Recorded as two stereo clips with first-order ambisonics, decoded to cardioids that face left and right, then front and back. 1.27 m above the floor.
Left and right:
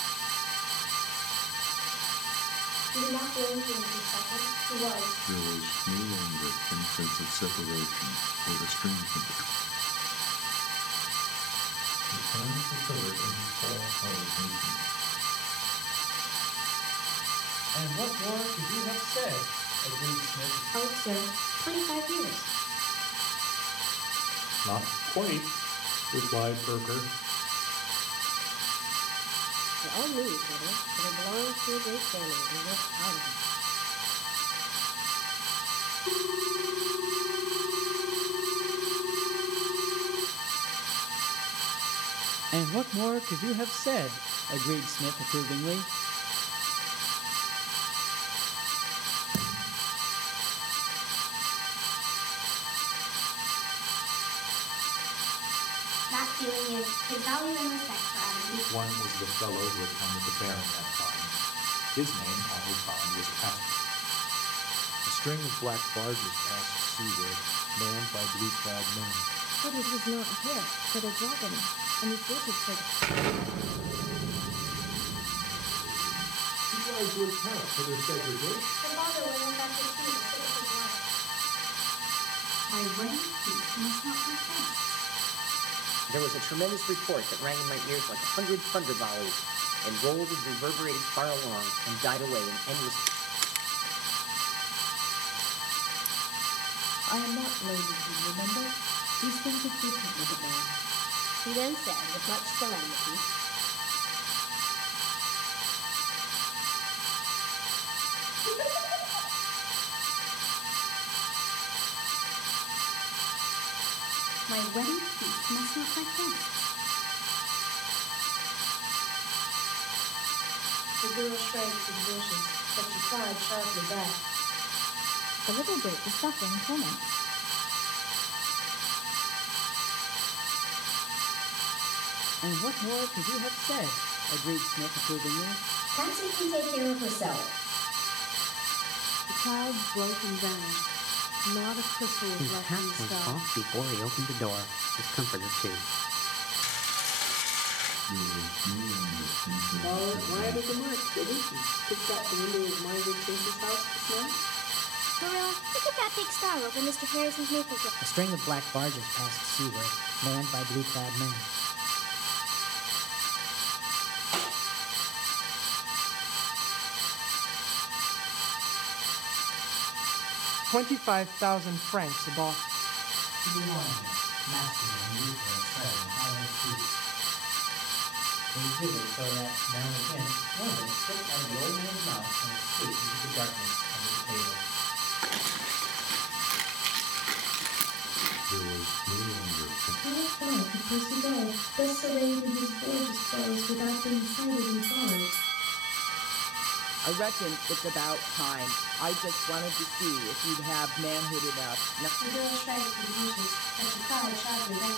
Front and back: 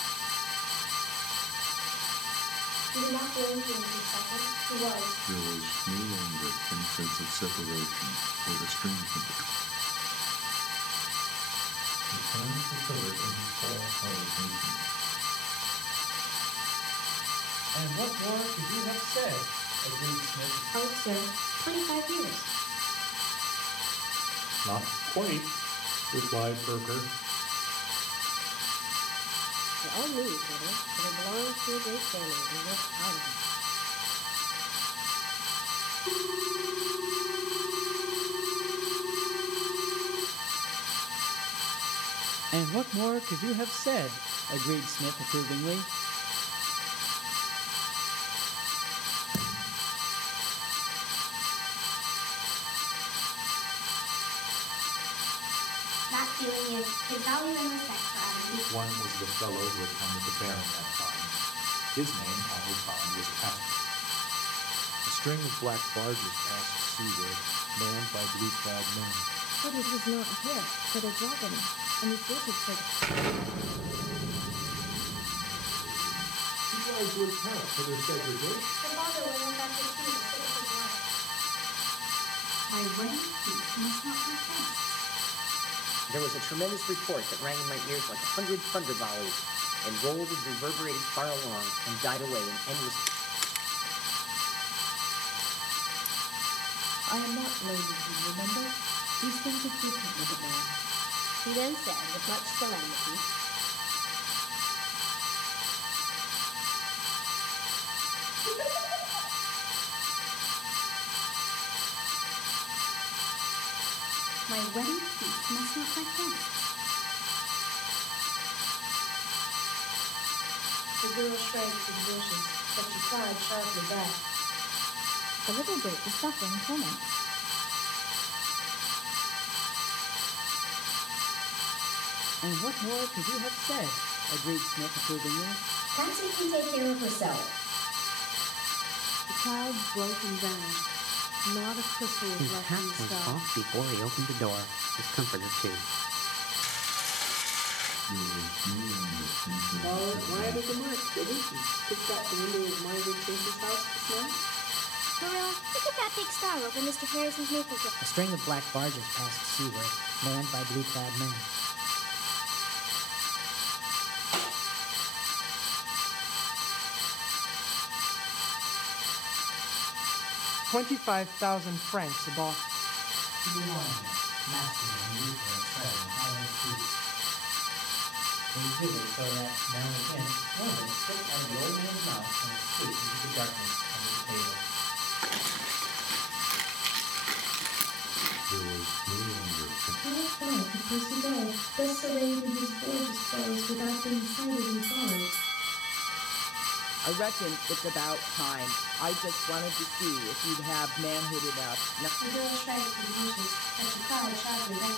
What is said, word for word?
He's not going to in a second. He was. There was no longer any sense of separation or estrangement. The time recovered in his fall conversation. And what more could you have said, agreed Smith? I would say twenty-five years. Not quite, replied Perker. They all knew each other, but they belonged to a great family and were proud of it. And what more could you have said? Agreed Smith approvingly. That feeling is his value and respect for others. One was the fellow who had come with the Baron that time. His name, all the time, was Casper. A string of black barges passed seaward, manned by blue-clad men. But it was not here, but a dragon, and he waited for the... You guys would count for their segregation. The father will want back to see the state of his life. My wedding feast must not be fast. There was a tremendous report that rang in my ears like a hundred thunder volleys, and rolled and reverberated far along, and died away in endless... I am not blaming you, remember? These things are different with a man. He then said with much solemnity, my wedding feast must not have guests. The girl shrank to the bushes, but she cried sharply back. The little boat is suffering torments. And what more could you have said? Agreed Smith approvingly. Patsy can take care of herself. The clouds broke and vanished. Not a crystal was left in the sky. His hat was off before he opened the door. His comforter, too. Well, why did the mark, did he? He picked out the window of Margaret Chase's house this morning? Marilla, look at that big star over Mister Harrison's maple grove. A string of black barges passed seaward, manned by blue-clad men. Twenty-five thousand francs a bought. To the wine, masculine and Luther tread in hollow trees. They did it so that, now and again, one of them slipped out of the old man's mouth and escaped into the darkness under the table. There was no longer... How far could a person go, thus arrayed in his gorgeous clothes without being sighted and followed? I reckon it's about time. I just wanted to see if you'd have manhood enough. No. The girl shrank to the bushes, and she cried sharply back.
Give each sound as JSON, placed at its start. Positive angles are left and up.
{"t": 2.9, "sound": "a woman speaking", "azimuth_deg": 170, "distance_m": 4.5}
{"t": 5.2, "sound": "a man speaking", "azimuth_deg": 105, "distance_m": 1.6}
{"t": 12.1, "sound": "a man speaking", "azimuth_deg": 125, "distance_m": 6.5}
{"t": 17.7, "sound": "a man speaking", "azimuth_deg": 165, "distance_m": 5.0}
{"t": 20.7, "sound": "a woman speaking", "azimuth_deg": 180, "distance_m": 3.5}
{"t": 24.6, "sound": "a man speaking", "azimuth_deg": 120, "distance_m": 3.0}
{"t": 29.8, "sound": "a woman speaking", "azimuth_deg": -125, "distance_m": 1.7}
{"t": 36.1, "sound": "a ringtone", "azimuth_deg": 80, "distance_m": 1.5}
{"t": 42.5, "sound": "a man speaking", "azimuth_deg": -140, "distance_m": 0.5}
{"t": 49.3, "sound": "a thud", "azimuth_deg": -120, "distance_m": 4.5}
{"t": 56.1, "sound": "a woman speaking", "azimuth_deg": -175, "distance_m": 7.5}
{"t": 58.7, "sound": "a man speaking", "azimuth_deg": 120, "distance_m": 3.0}
{"t": 65.1, "sound": "a man speaking", "azimuth_deg": 175, "distance_m": 0.9}
{"t": 69.6, "sound": "a woman speaking", "azimuth_deg": 30, "distance_m": 0.8}
{"t": 73.0, "sound": "an explosion", "azimuth_deg": -120, "distance_m": 3.0}
{"t": 76.7, "sound": "a man speaking", "azimuth_deg": -160, "distance_m": 4.5}
{"t": 78.8, "sound": "a woman speaking", "azimuth_deg": 85, "distance_m": 7.0}
{"t": 82.7, "sound": "a woman speaking", "azimuth_deg": -155, "distance_m": 8.5}
{"t": 86.1, "sound": "a man speaking", "azimuth_deg": -90, "distance_m": 1.1}
{"t": 93.1, "sound": "crushing", "azimuth_deg": -90, "distance_m": 2.0}
{"t": 97.1, "sound": "a woman speaking", "azimuth_deg": 115, "distance_m": 3.0}
{"t": 101.5, "sound": "a woman speaking", "azimuth_deg": -145, "distance_m": 2.5}
{"t": 108.4, "sound": "a giggle", "azimuth_deg": 75, "distance_m": 8.5}
{"t": 114.5, "sound": "a woman speaking", "azimuth_deg": 85, "distance_m": 3.5}
{"t": 121.0, "sound": "a woman speaking", "azimuth_deg": -170, "distance_m": 6.5}
{"t": 125.5, "sound": "a woman speaking", "azimuth_deg": 100, "distance_m": 0.9}
{"t": 132.4, "sound": "a man speaking", "azimuth_deg": 60, "distance_m": 0.7}
{"t": 135.9, "sound": "a woman speaking", "azimuth_deg": 175, "distance_m": 8.0}
{"t": 139.3, "sound": "a woman speaking", "azimuth_deg": 80, "distance_m": 1.4}
{"t": 142.4, "sound": "a man speaking", "azimuth_deg": 165, "distance_m": 0.8}
{"t": 146.6, "sound": "dishes clattering", "azimuth_deg": 80, "distance_m": 4.5}
{"t": 148.1, "sound": "a man speaking", "azimuth_deg": -140, "distance_m": 7.0}
{"t": 149.8, "sound": "a woman speaking", "azimuth_deg": 120, "distance_m": 2.5}
{"t": 155.2, "sound": "a woman speaking", "azimuth_deg": -120, "distance_m": 0.8}
{"t": 158.0, "sound": "a man speaking", "azimuth_deg": -135, "distance_m": 0.9}
{"t": 164.3, "sound": "a snare drum", "azimuth_deg": -160, "distance_m": 8.0}
{"t": 170.7, "sound": "a woman speaking", "azimuth_deg": -85, "distance_m": 0.6}
{"t": 173.4, "sound": "a man speaking", "azimuth_deg": -105, "distance_m": 6.5}
{"t": 178.5, "sound": "a man speaking", "azimuth_deg": 175, "distance_m": 8.0}
{"t": 185.2, "sound": "crumpling", "azimuth_deg": -135, "distance_m": 8.0}
{"t": 188.5, "sound": "a man speaking", "azimuth_deg": 60, "distance_m": 2.5}
{"t": 190.0, "sound": "a woman speaking", "azimuth_deg": 70, "distance_m": 8.0}
{"t": 194.8, "sound": "a bell", "azimuth_deg": -115, "distance_m": 4.0}
{"t": 197.0, "sound": "a woman speaking", "azimuth_deg": -50, "distance_m": 0.5}
{"t": 202.2, "sound": "a woman speaking", "azimuth_deg": 125, "distance_m": 9.0}